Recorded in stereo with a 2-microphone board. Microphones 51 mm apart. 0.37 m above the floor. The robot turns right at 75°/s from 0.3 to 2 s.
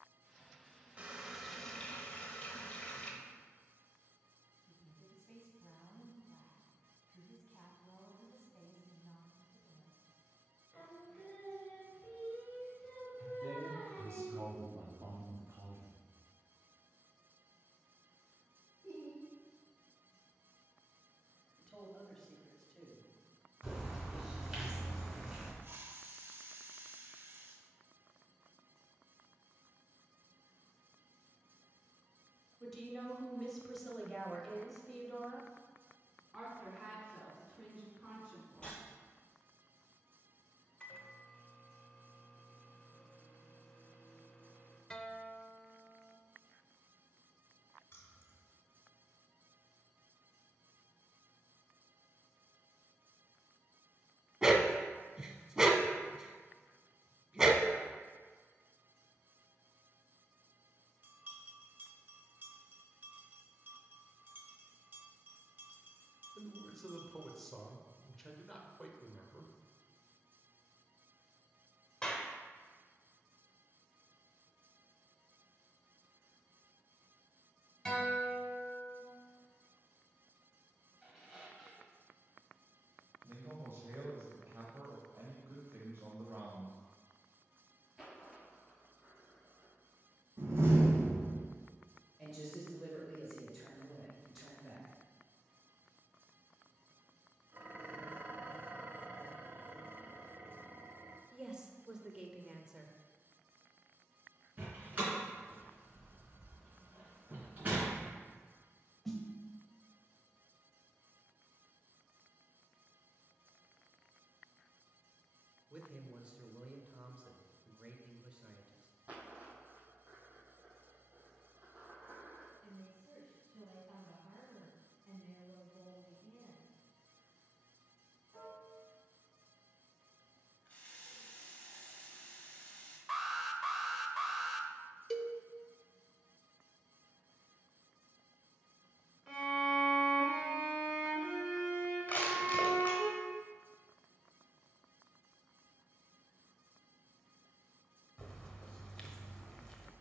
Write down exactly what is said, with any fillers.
He painted his face brown and flat, drew his cap well over his face, and knocked at the door. There he scalded by the bottom of the cauldron. He told other secrets too. But do you know who Miss Priscilla Gower is, Theodora? Arthur had felt a twinge of conscience for her. In the words of the poet's song, which I do not quite remember, Mingo was hailed as the capper of any good things on the ground. And just as deliberately as he had turned away, he turned back. Yes, was the gaping answer. With him was Sir William Thomson, the great English scientist. And they searched till they found a harbor, and their little boldly in.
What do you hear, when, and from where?
1.0 s a running tap: 40° right, 1.1 m; by 3.1 s 35° left, 1.1 m
4.7 s a woman speaking: 10° left (ahead or behind), 2.5 m
10.7 s singing: 10° left (ahead or behind), 2.0 m
13.4 s a man speaking: 65° right (ahead or behind), 1.9 m
18.8 s laughter: 65° right (ahead or behind), 1.8 m
21.6 s a man speaking: 10° left (ahead or behind), 1.8 m
23.6 s a bird: 5° right (ahead or behind), 3 m
25.6 s a hiss: 45° right (ahead or behind), 0.7 m
32.6 s a woman speaking: 5° left (ahead or behind), 1.5 m
36.3 s a woman speaking: 20° right (ahead or behind), 3.5 m
38.5 s a whoosh: 20° left (ahead or behind), 2.5 m
40.8 s a microwave: 20° left (ahead or behind), 0.7 m
44.9 s a guitar: 15° left (ahead or behind), 0.5 m
47.9 s keys jangling: 50° left (ahead or behind), 1.4 m
54.4 s a dog barking: 15° right (ahead or behind), 0.7 m
61.0 s a bell: 40° right (ahead or behind), 0.8 m
66.3 s a man speaking: 5° left (ahead or behind), 1.0 m
72.0 s a clap: 15° left (ahead or behind), 0.9 m
77.8 s a guitar: 10° left (ahead or behind), 2.5 m
81.0 s a squeak: 5° right (ahead or behind), 1.7 m
83.2 s a man speaking: 50° right (ahead or behind), 1.5 m
88.0 s a dropped coin: centre (ahead or behind), 3 m
90.4 s a door slam: 55° right (ahead or behind), 2.0 m
92.2 s a man speaking: centre (ahead or behind), 1.6 m
97.5 s dishes clattering: 40° right (ahead or behind), 0.6 m
101.3 s a woman speaking: 15° right (ahead or behind), 0.8 m
104.6 s a door slam: 35° right (ahead or behind), 3 m
109.0 s a snare drum: 5° left (ahead or behind), 1.0 m
115.7 s a man speaking: 25° right (ahead or behind), 0.8 m
119.1 s a dropped coin: 25° right (ahead or behind), 1.7 m
122.6 s a woman speaking: 30° right (ahead or behind), 3 m
128.3 s a piano: 25° left (ahead or behind), 2.5 m
130.7 s a running tap: 30° left (ahead or behind), 1.1 m
133.1 s an alarm: 5° right (ahead or behind), 0.7 m
135.1 s a cowbell: 10° left (ahead or behind), 0.7 m
139.3 s a violin: 5° right (ahead or behind), 3.5 m
142.1 s crushing: 35° left (ahead or behind), 1.8 m
148.2 s a bird: 15° left (ahead or behind), 0.9 m